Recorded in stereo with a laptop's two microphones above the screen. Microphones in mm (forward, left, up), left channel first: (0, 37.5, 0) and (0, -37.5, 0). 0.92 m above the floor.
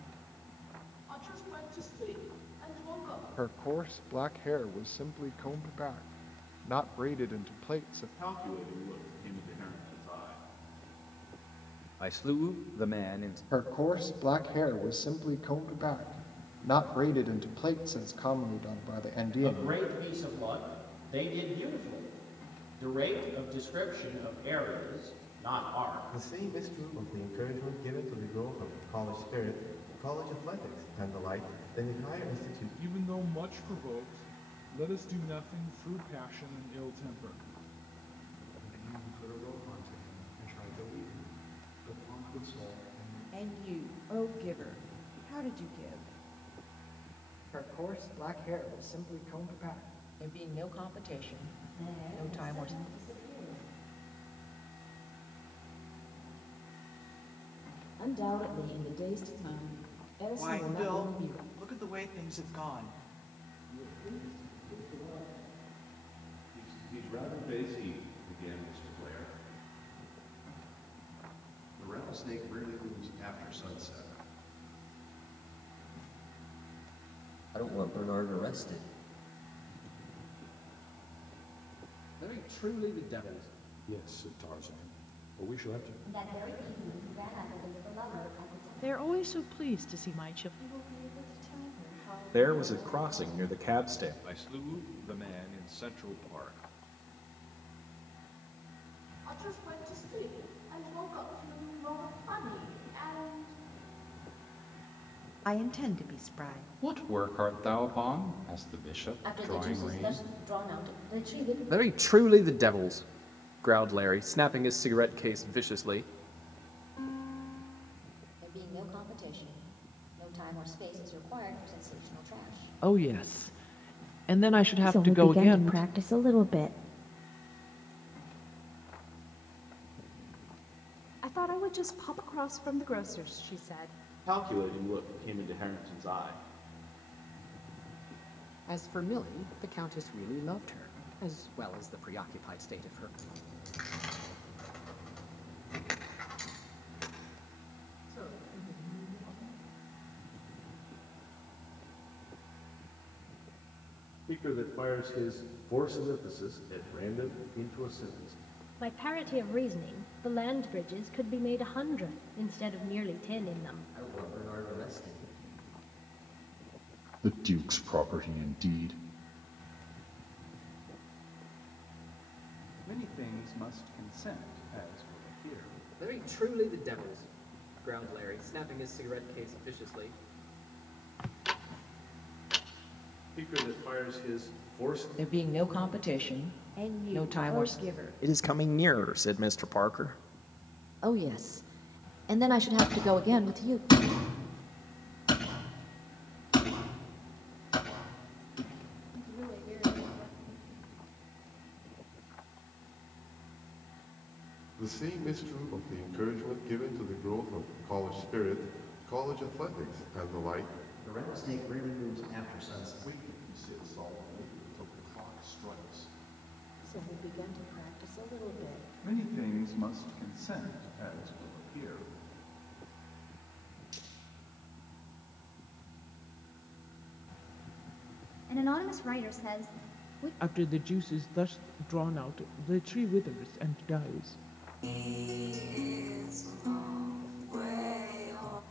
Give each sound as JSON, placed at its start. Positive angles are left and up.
{"t": 1.1, "sound": "a woman speaking", "side_deg": -10, "distance_m": 9.5}
{"t": 3.4, "sound": "a man speaking", "side_deg": 20, "distance_m": 0.7}
{"t": 8.2, "sound": "a man speaking", "side_deg": 30, "distance_m": 6.5}
{"t": 12.0, "sound": "a man speaking", "side_deg": 40, "distance_m": 1.0}
{"t": 13.5, "sound": "a man speaking", "side_deg": 75, "distance_m": 1.5}
{"t": 19.4, "sound": "a man speaking", "side_deg": -70, "distance_m": 6.0}
{"t": 26.1, "sound": "a man speaking", "side_deg": 50, "distance_m": 5.0}
{"t": 32.8, "sound": "a man speaking", "side_deg": -30, "distance_m": 1.1}
{"t": 38.6, "sound": "a man speaking", "side_deg": 25, "distance_m": 8.5}
{"t": 43.3, "sound": "a woman speaking", "side_deg": 0, "distance_m": 1.5}
{"t": 47.5, "sound": "a man speaking", "side_deg": 25, "distance_m": 2.5}
{"t": 50.2, "sound": "a woman speaking", "side_deg": 20, "distance_m": 1.9}
{"t": 51.7, "sound": "a woman speaking", "side_deg": 10, "distance_m": 7.5}
{"t": 58.0, "sound": "a woman speaking", "side_deg": 85, "distance_m": 2.5}
{"t": 60.4, "sound": "a man speaking", "side_deg": -10, "distance_m": 2.0}
{"t": 63.7, "sound": "a man speaking", "side_deg": -15, "distance_m": 7.0}
{"t": 66.5, "sound": "a man speaking", "side_deg": 0, "distance_m": 5.5}
{"t": 71.8, "sound": "a man speaking", "side_deg": -15, "distance_m": 8.5}
{"t": 77.5, "sound": "a man speaking", "side_deg": 80, "distance_m": 3.5}
{"t": 82.2, "sound": "a man speaking", "side_deg": 80, "distance_m": 1.5}
{"t": 83.9, "sound": "a man speaking", "side_deg": 55, "distance_m": 1.9}
{"t": 86.0, "sound": "a woman speaking", "side_deg": -80, "distance_m": 5.5}
{"t": 88.8, "sound": "a woman speaking", "side_deg": 15, "distance_m": 0.7}
{"t": 90.6, "sound": "a woman speaking", "side_deg": 0, "distance_m": 5.0}
{"t": 92.3, "sound": "a man speaking", "side_deg": -45, "distance_m": 1.6}
{"t": 94.2, "sound": "a man speaking", "side_deg": -5, "distance_m": 1.2}
{"t": 99.2, "sound": "a woman speaking", "side_deg": -55, "distance_m": 8.5}
{"t": 105.5, "sound": "a woman speaking", "side_deg": 10, "distance_m": 1.0}
{"t": 106.8, "sound": "a man speaking", "side_deg": 0, "distance_m": 1.4}
{"t": 109.2, "sound": "a woman speaking", "side_deg": -70, "distance_m": 4.0}
{"t": 111.7, "sound": "a man speaking", "side_deg": -45, "distance_m": 0.6}
{"t": 117.0, "sound": "a guitar", "side_deg": 60, "distance_m": 3.0}
{"t": 118.4, "sound": "a woman speaking", "side_deg": -70, "distance_m": 3.5}
{"t": 122.8, "sound": "a woman speaking", "side_deg": 20, "distance_m": 0.7}
{"t": 124.8, "sound": "a woman speaking", "side_deg": -15, "distance_m": 0.6}
{"t": 131.2, "sound": "a woman speaking", "side_deg": 50, "distance_m": 1.5}
{"t": 134.3, "sound": "a man speaking", "side_deg": -65, "distance_m": 2.0}
{"t": 138.7, "sound": "a man speaking", "side_deg": 40, "distance_m": 0.8}
{"t": 143.2, "sound": "a dropped coin", "side_deg": 10, "distance_m": 2.5}
{"t": 148.1, "sound": "a woman speaking", "side_deg": 25, "distance_m": 7.5}
{"t": 154.3, "sound": "a man speaking", "side_deg": 70, "distance_m": 2.5}
{"t": 158.8, "sound": "a woman speaking", "side_deg": 30, "distance_m": 1.2}
{"t": 163.9, "sound": "a man speaking", "side_deg": -10, "distance_m": 9.5}
{"t": 167.2, "sound": "a man speaking", "side_deg": -55, "distance_m": 1.2}
{"t": 172.9, "sound": "a man speaking", "side_deg": 55, "distance_m": 1.6}
{"t": 176.0, "sound": "a man speaking", "side_deg": -45, "distance_m": 2.5}
{"t": 181.2, "sound": "ticking", "side_deg": -5, "distance_m": 0.7}
{"t": 183.4, "sound": "a man speaking", "side_deg": -5, "distance_m": 3.5}
{"t": 185.2, "sound": "a woman speaking", "side_deg": 15, "distance_m": 1.2}
{"t": 186.8, "sound": "a woman speaking", "side_deg": -20, "distance_m": 1.3}
{"t": 188.2, "sound": "a man speaking", "side_deg": 45, "distance_m": 0.5}
{"t": 191.0, "sound": "a woman speaking", "side_deg": -50, "distance_m": 1.2}
{"t": 192.8, "sound": "an alarm clock", "side_deg": 85, "distance_m": 4.0}
{"t": 199.1, "sound": "a woman speaking", "side_deg": -20, "distance_m": 1.9}
{"t": 204.8, "sound": "a man speaking", "side_deg": -5, "distance_m": 2.5}
{"t": 211.0, "sound": "a man speaking", "side_deg": -10, "distance_m": 9.0}
{"t": 213.0, "sound": "a man speaking", "side_deg": -85, "distance_m": 6.0}
{"t": 216.8, "sound": "a woman speaking", "side_deg": 75, "distance_m": 4.5}
{"t": 219.0, "sound": "a man speaking", "side_deg": 50, "distance_m": 4.5}
{"t": 223.9, "sound": "frying", "side_deg": -60, "distance_m": 4.5}
{"t": 228.5, "sound": "a woman speaking", "side_deg": 40, "distance_m": 1.3}
{"t": 230.4, "sound": "a woman speaking", "side_deg": 10, "distance_m": 0.5}
{"t": 234.8, "sound": "a guitar", "side_deg": -45, "distance_m": 0.8}